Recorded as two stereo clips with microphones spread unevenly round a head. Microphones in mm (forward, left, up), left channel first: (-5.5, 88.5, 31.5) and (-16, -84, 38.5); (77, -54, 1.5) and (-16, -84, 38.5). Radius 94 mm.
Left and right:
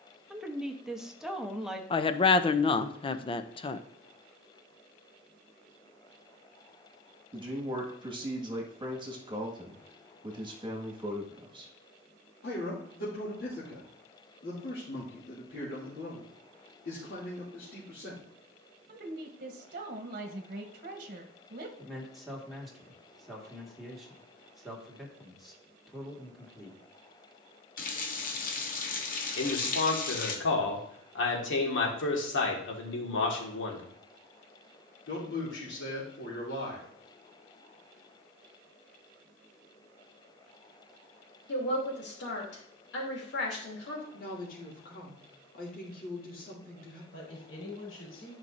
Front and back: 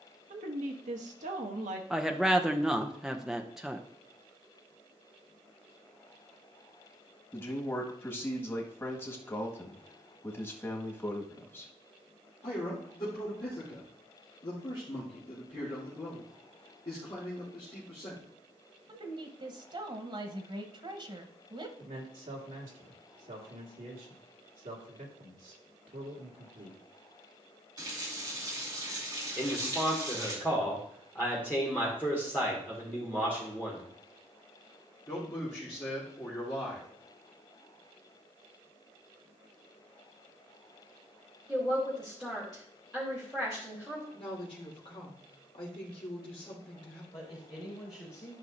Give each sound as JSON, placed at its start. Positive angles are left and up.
{"t": 0.3, "sound": "a woman speaking", "azimuth_deg": 180, "distance_m": 1.1}
{"t": 1.9, "sound": "a woman speaking", "azimuth_deg": 75, "distance_m": 0.6}
{"t": 7.3, "sound": "a man speaking", "azimuth_deg": -30, "distance_m": 1.7}
{"t": 12.4, "sound": "a man speaking", "azimuth_deg": 55, "distance_m": 3.0}
{"t": 18.9, "sound": "a woman speaking", "azimuth_deg": -120, "distance_m": 1.2}
{"t": 21.8, "sound": "a man speaking", "azimuth_deg": 175, "distance_m": 2.0}
{"t": 27.8, "sound": "a running tap", "azimuth_deg": 130, "distance_m": 1.2}
{"t": 29.4, "sound": "a man speaking", "azimuth_deg": 95, "distance_m": 2.0}
{"t": 35.1, "sound": "a man speaking", "azimuth_deg": 75, "distance_m": 4.0}
{"t": 41.5, "sound": "a woman speaking", "azimuth_deg": 105, "distance_m": 3.0}
{"t": 44.1, "sound": "a woman speaking", "azimuth_deg": 50, "distance_m": 2.5}
{"t": 47.1, "sound": "a woman speaking", "azimuth_deg": 80, "distance_m": 4.0}